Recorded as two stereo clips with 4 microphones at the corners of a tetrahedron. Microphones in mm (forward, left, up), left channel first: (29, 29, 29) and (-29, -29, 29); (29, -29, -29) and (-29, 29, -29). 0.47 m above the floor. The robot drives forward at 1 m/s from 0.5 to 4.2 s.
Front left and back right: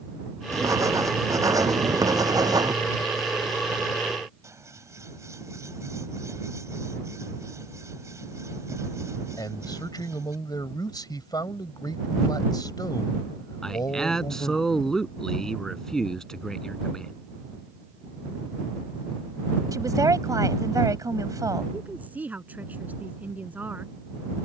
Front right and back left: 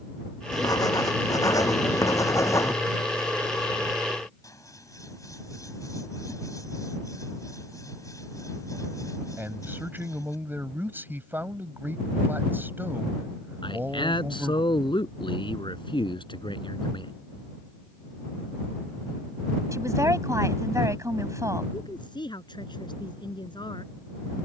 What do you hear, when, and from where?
0.5 s writing: 85° right; by 2.7 s 95° right
4.4 s scissors: 90° right
9.4 s a man speaking: 70° left
13.6 s a man speaking: 40° right
19.7 s a woman speaking: straight behind
21.7 s a woman speaking: 65° right